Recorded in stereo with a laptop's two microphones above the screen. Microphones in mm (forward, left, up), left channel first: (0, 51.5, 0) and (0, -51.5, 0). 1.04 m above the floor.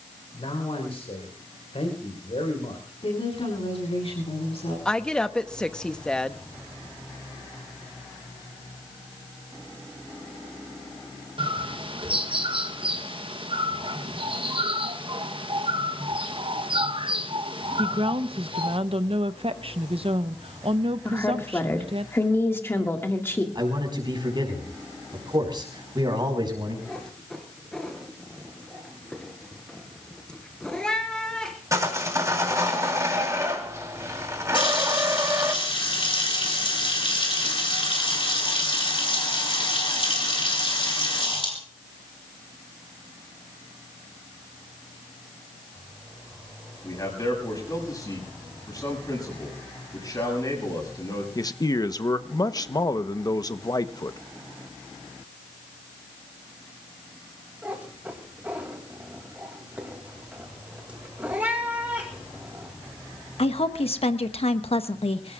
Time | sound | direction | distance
0.3 | a man speaking | 70° left (ahead or behind) | 4 m
3.0 | a woman speaking | 65° left (ahead or behind) | 9.5 m
4.8 | a woman speaking | 10° left (ahead or behind) | 0.9 m
11.4 | a bird | 55° right (ahead or behind) | 1.0 m
17.8 | a woman speaking | 60° right (ahead or behind) | 0.8 m
21.1 | a woman speaking | 25° left (ahead or behind) | 1.8 m
23.6 | a man speaking | 45° right (ahead or behind) | 4.5 m
26.9 | a cat meowing | 5° left (ahead or behind) | 1.9 m
31.7 | sawing | 30° right (ahead or behind) | 3.5 m
34.5 | a running tap | 55° left (ahead or behind) | 4 m
46.8 | a man speaking | 35° left (ahead or behind) | 7 m
51.4 | a man speaking | 35° left (ahead or behind) | 0.9 m
57.6 | a cat meowing | 15° right (ahead or behind) | 2.5 m
63.4 | a woman speaking | 65° left (ahead or behind) | 1.1 m